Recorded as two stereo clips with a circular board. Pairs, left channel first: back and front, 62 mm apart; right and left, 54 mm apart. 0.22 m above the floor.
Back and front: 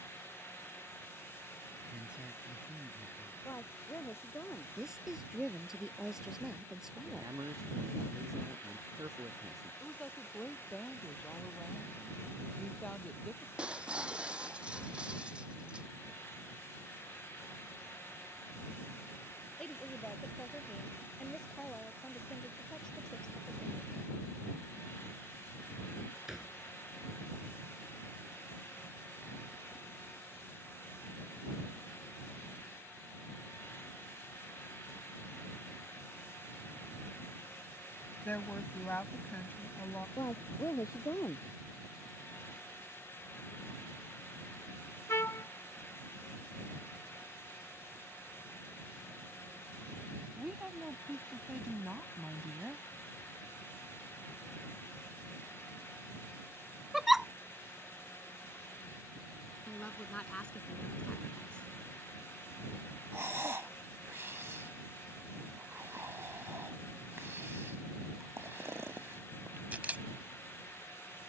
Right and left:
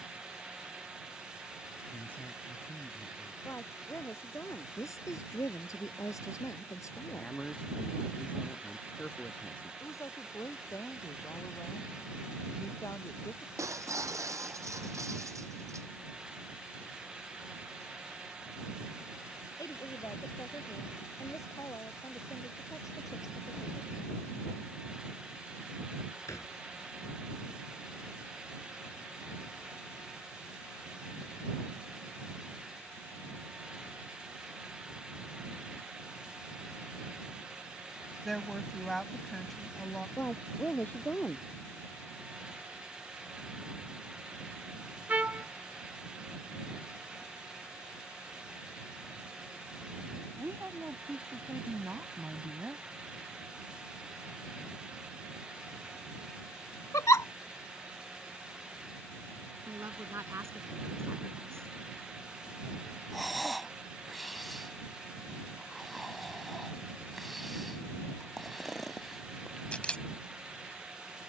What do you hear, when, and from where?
1.9 s a man speaking: 65° right
3.5 s a woman speaking: 130° right
4.8 s a woman speaking: 80° right
7.1 s a man speaking: 25° right
9.8 s a woman speaking: 110° right
13.6 s breaking glass: 75° left
19.6 s a woman speaking: 100° right
26.3 s a thud: 85° right
38.2 s a woman speaking: 170° right
40.2 s a woman speaking: 150° right
45.1 s a trumpet: 145° left
50.4 s a woman speaking: 70° left
56.9 s a giggle: 85° right
59.7 s a woman speaking: 110° left
63.1 s breathing: straight ahead
69.7 s a camera shutter: 40° right